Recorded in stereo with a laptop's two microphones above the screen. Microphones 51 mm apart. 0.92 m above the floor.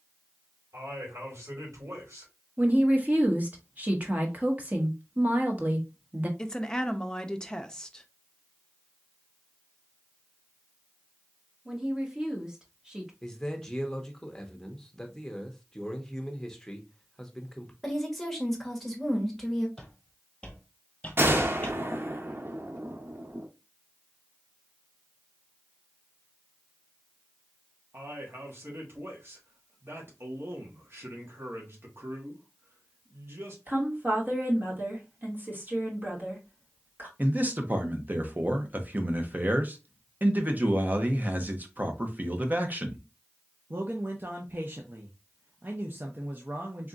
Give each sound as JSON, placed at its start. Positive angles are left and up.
{"t": 0.7, "sound": "a man speaking", "side_deg": -80, "distance_m": 2.5}
{"t": 2.6, "sound": "a woman speaking", "side_deg": -35, "distance_m": 0.8}
{"t": 6.4, "sound": "a woman speaking", "side_deg": 15, "distance_m": 0.7}
{"t": 11.7, "sound": "a woman speaking", "side_deg": -15, "distance_m": 1.5}
{"t": 13.2, "sound": "a man speaking", "side_deg": 10, "distance_m": 0.8}
{"t": 17.8, "sound": "a woman speaking", "side_deg": 5, "distance_m": 1.8}
{"t": 19.8, "sound": "footsteps", "side_deg": 15, "distance_m": 1.5}
{"t": 21.2, "sound": "a gunshot", "side_deg": -45, "distance_m": 0.7}
{"t": 27.9, "sound": "a man speaking", "side_deg": -50, "distance_m": 1.5}
{"t": 33.7, "sound": "a woman speaking", "side_deg": -40, "distance_m": 2.5}
{"t": 37.2, "sound": "a man speaking", "side_deg": -35, "distance_m": 0.8}
{"t": 43.7, "sound": "a man speaking", "side_deg": -40, "distance_m": 0.7}